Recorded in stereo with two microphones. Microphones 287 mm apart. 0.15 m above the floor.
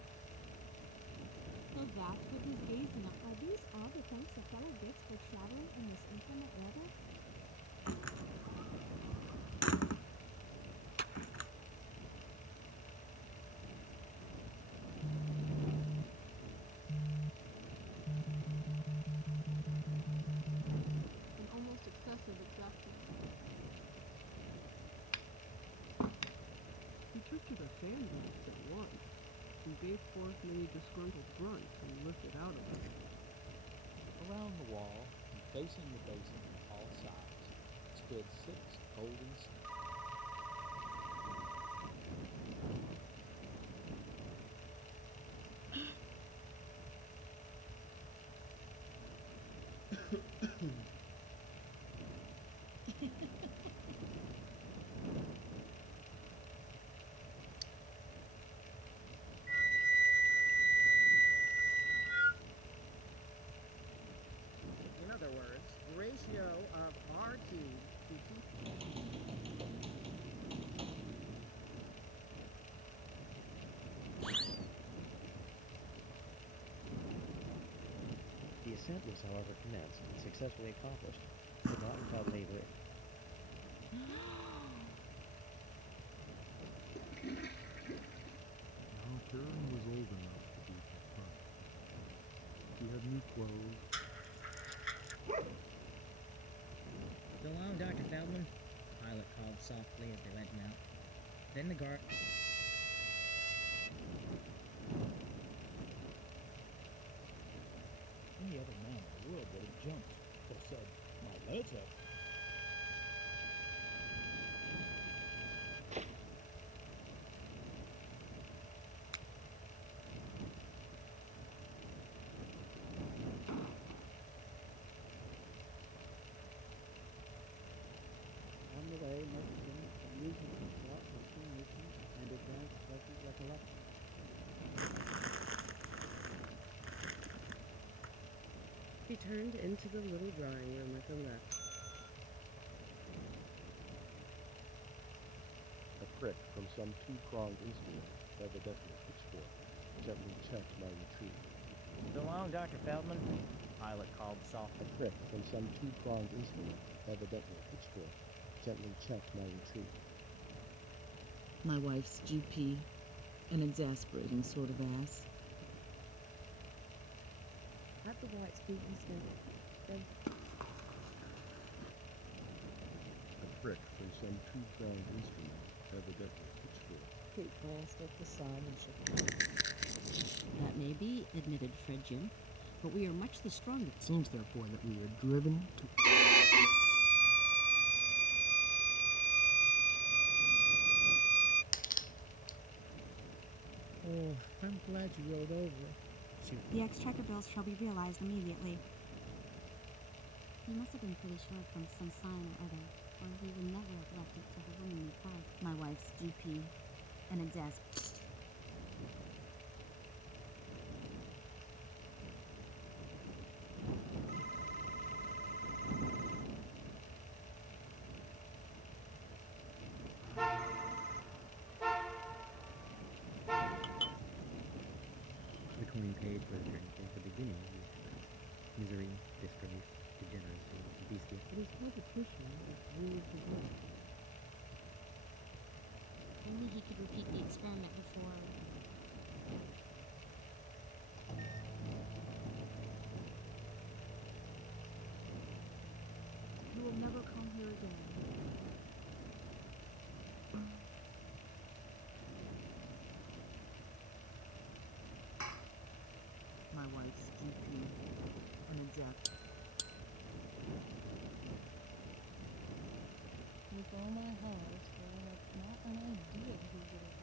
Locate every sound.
1.8 s a woman speaking: 70° left (ahead or behind)
3.2 s a woman speaking: 70° left (ahead or behind)
7.9 s a door slam: 60° left (ahead or behind)
11.0 s a clap: 35° right (ahead or behind)
14.8 s a phone buzzing: 25° left (ahead or behind)
21.4 s a woman speaking: 70° right (ahead or behind)
25.1 s tapping: 80° left
27.1 s a woman speaking: 70° left (ahead or behind)
32.7 s tearing paper: 45° right (ahead or behind)
34.2 s a man speaking: 15° right (ahead or behind)
39.6 s a phone ringing: 5° right (ahead or behind)
45.7 s whispering: 10° right (ahead or behind)
49.9 s a cough: 40° left (ahead or behind)
52.9 s a giggle: 55° right (ahead or behind)
57.6 s scissors: 50° right (ahead or behind)
59.5 s a flute: 45° left (ahead or behind)
65.0 s a man speaking: 50° left (ahead or behind)
68.5 s typing on a keyboard: 20° right (ahead or behind)
74.2 s a siren: 5° left (ahead or behind)
78.7 s a man speaking: 25° left (ahead or behind)
81.7 s tearing paper: 55° right (ahead or behind)
83.9 s a gasp: 80° left
87.0 s a toilet flushing: 35° left (ahead or behind)
88.9 s a man speaking: 70° left (ahead or behind)
93.9 s a rattle: 45° left (ahead or behind)
95.3 s a dog barking: 25° right (ahead or behind)
97.4 s a man speaking: 40° left (ahead or behind)
102.1 s a trumpet: 70° right (ahead or behind)
108.4 s a man speaking: 30° left (ahead or behind)
112.0 s a violin: 45° right (ahead or behind)
115.9 s a gunshot: 25° right (ahead or behind)
119.1 s a finger snap: 15° right (ahead or behind)
123.5 s an explosion: 75° left (ahead or behind)
128.7 s a man speaking: 25° right (ahead or behind)
134.8 s crumpling: 45° right (ahead or behind)
139.1 s a woman speaking: 30° right (ahead or behind)
141.5 s a bell: 50° left (ahead or behind)
146.0 s a man speaking: 15° right (ahead or behind)
152.1 s a man speaking: centre (ahead or behind)
154.8 s a man speaking: 25° right (ahead or behind)
161.6 s a woman speaking: 20° right (ahead or behind)
168.0 s a woman speaking: 35° right (ahead or behind)
170.3 s running footsteps: 80° left; by 171.9 s 55° left (ahead or behind)
173.4 s a man speaking: 55° left (ahead or behind)
177.3 s a woman speaking: 10° right (ahead or behind)
179.1 s a crack: 40° left (ahead or behind)
180.6 s a woman speaking: 25° left (ahead or behind)
184.0 s a man speaking: 15° left (ahead or behind)
186.0 s a violin: 75° right (ahead or behind)
191.7 s crushing: 30° left (ahead or behind)
194.0 s a man speaking: 30° right (ahead or behind)
196.7 s a woman speaking: 20° left (ahead or behind)
200.7 s a woman speaking: 20° left (ahead or behind)
205.6 s a woman speaking: 10° left (ahead or behind)
207.9 s a dropped coin: 20° left (ahead or behind)
214.3 s a phone ringing: 30° left (ahead or behind)
220.2 s a car horn: centre (ahead or behind)
223.8 s dishes clattering: 45° left (ahead or behind)
225.8 s a man speaking: 40° right (ahead or behind)
231.5 s a woman speaking: 65° right (ahead or behind)
236.4 s a woman speaking: 75° right (ahead or behind)
241.2 s a microwave: 25° left (ahead or behind)
246.7 s a woman speaking: 55° left (ahead or behind)
250.5 s a snare drum: 65° right (ahead or behind)
255.4 s dishes clattering: 75° left (ahead or behind)
256.7 s a woman speaking: 80° left
259.2 s a bell: 50° left (ahead or behind)
263.7 s a woman speaking: 30° right (ahead or behind)